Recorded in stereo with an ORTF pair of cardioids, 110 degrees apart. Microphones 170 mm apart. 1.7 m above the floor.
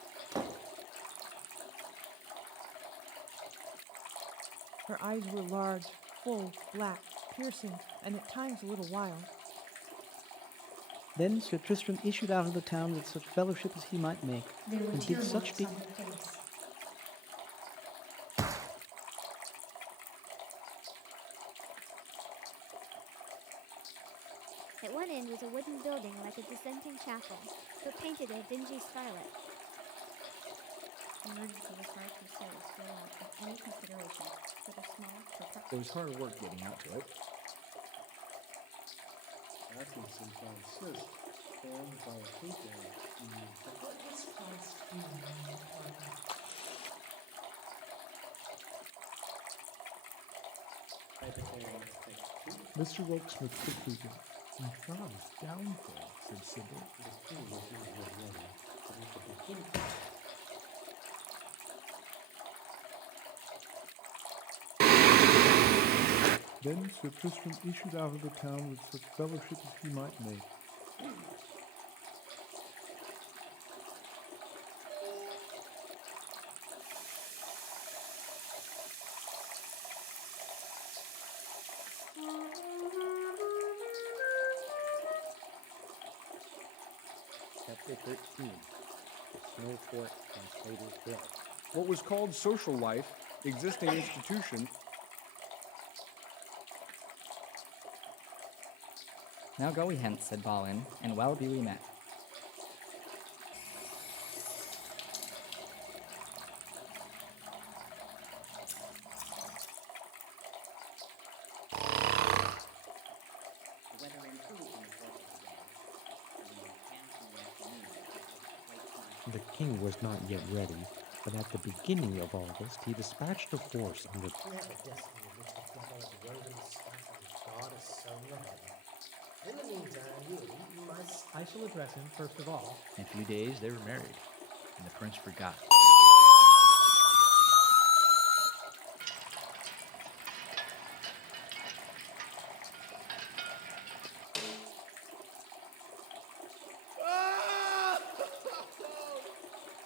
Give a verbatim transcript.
Her eyes were large, full, black, piercing, and at times a little wild. Then Sir Tristram issued out of the town with such fellowship as he might make, and did such deeds. At one end was a wooden building like a dissenting chapel, but painted a dingy scarlet. The emergency was hard to say without any consideration for the small, protected. It was hard work getting out to it. Atkinson found cyst formed by a paint area. What is caused healing? Mister Rokesmith quickly got. My father's downfall, said Sybil. It is true that he was ready, but it could be true. Then Sir Tristram issued out of the town with such fellowship as he might make. Chapter thirteen, The Snow Fort on Slaters Hill. What was called social life, existing institution. Now go we hence, said Balin, and well be we met. The weather improved in the course of the day, and when we camped in the afternoon, it was quite fine. The king was not yet ready, but at the beginning of August he dispatched a force under... We have a destiny in which the devil of woven stuff of God has sown your heaven. In the meantime, you have eaten my... I shall address him first of all. In a few days they were married, and the prince forgot.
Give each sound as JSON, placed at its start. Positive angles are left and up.
{"t": 0.3, "sound": "a door slam", "azimuth_deg": -20, "distance_m": 3.0}
{"t": 4.9, "sound": "a woman speaking", "azimuth_deg": -30, "distance_m": 0.7}
{"t": 11.2, "sound": "a man speaking", "azimuth_deg": 5, "distance_m": 0.6}
{"t": 14.7, "sound": "a woman speaking", "azimuth_deg": -5, "distance_m": 9.5}
{"t": 18.4, "sound": "a gunshot", "azimuth_deg": -20, "distance_m": 0.9}
{"t": 24.8, "sound": "a woman speaking", "azimuth_deg": -50, "distance_m": 0.5}
{"t": 31.2, "sound": "a woman speaking", "azimuth_deg": -60, "distance_m": 2.5}
{"t": 35.7, "sound": "a man speaking", "azimuth_deg": -35, "distance_m": 1.0}
{"t": 39.7, "sound": "a man speaking", "azimuth_deg": 30, "distance_m": 4.0}
{"t": 43.8, "sound": "a woman speaking", "azimuth_deg": -35, "distance_m": 7.0}
{"t": 46.3, "sound": "a crack", "azimuth_deg": 35, "distance_m": 0.9}
{"t": 51.2, "sound": "tearing paper", "azimuth_deg": -70, "distance_m": 5.0}
{"t": 52.8, "sound": "a man speaking", "azimuth_deg": 70, "distance_m": 0.7}
{"t": 54.6, "sound": "a man speaking", "azimuth_deg": 15, "distance_m": 1.0}
{"t": 57.0, "sound": "a man speaking", "azimuth_deg": 35, "distance_m": 4.5}
{"t": 59.7, "sound": "a gunshot", "azimuth_deg": 55, "distance_m": 2.0}
{"t": 64.8, "sound": "singing", "azimuth_deg": -65, "distance_m": 0.8}
{"t": 66.6, "sound": "a man speaking", "azimuth_deg": 15, "distance_m": 1.0}
{"t": 71.0, "sound": "a cough", "azimuth_deg": -50, "distance_m": 4.0}
{"t": 74.9, "sound": "an alarm", "azimuth_deg": -65, "distance_m": 8.5}
{"t": 76.8, "sound": "a running tap", "azimuth_deg": -70, "distance_m": 6.0}
{"t": 82.2, "sound": "a flute", "azimuth_deg": 60, "distance_m": 3.0}
{"t": 87.7, "sound": "a man speaking", "azimuth_deg": -50, "distance_m": 0.5}
{"t": 91.7, "sound": "a man speaking", "azimuth_deg": 55, "distance_m": 0.6}
{"t": 93.7, "sound": "a sneeze", "azimuth_deg": 45, "distance_m": 2.5}
{"t": 99.6, "sound": "a man speaking", "azimuth_deg": 50, "distance_m": 0.9}
{"t": 103.5, "sound": "a running tap", "azimuth_deg": 35, "distance_m": 2.5}
{"t": 108.7, "sound": "scissors", "azimuth_deg": 15, "distance_m": 8.5}
{"t": 111.7, "sound": "snoring", "azimuth_deg": -70, "distance_m": 1.4}
{"t": 113.9, "sound": "a man speaking", "azimuth_deg": -65, "distance_m": 4.0}
{"t": 119.3, "sound": "a man speaking", "azimuth_deg": 40, "distance_m": 0.7}
{"t": 124.4, "sound": "a man speaking", "azimuth_deg": -20, "distance_m": 5.0}
{"t": 131.3, "sound": "a man speaking", "azimuth_deg": -25, "distance_m": 1.6}
{"t": 133.0, "sound": "a man speaking", "azimuth_deg": -5, "distance_m": 0.9}
{"t": 135.7, "sound": "a siren", "azimuth_deg": 40, "distance_m": 2.0}
{"t": 139.0, "sound": "a chime", "azimuth_deg": -50, "distance_m": 1.1}
{"t": 144.3, "sound": "a snare drum", "azimuth_deg": 0, "distance_m": 5.5}
{"t": 147.0, "sound": "crying", "azimuth_deg": -60, "distance_m": 2.0}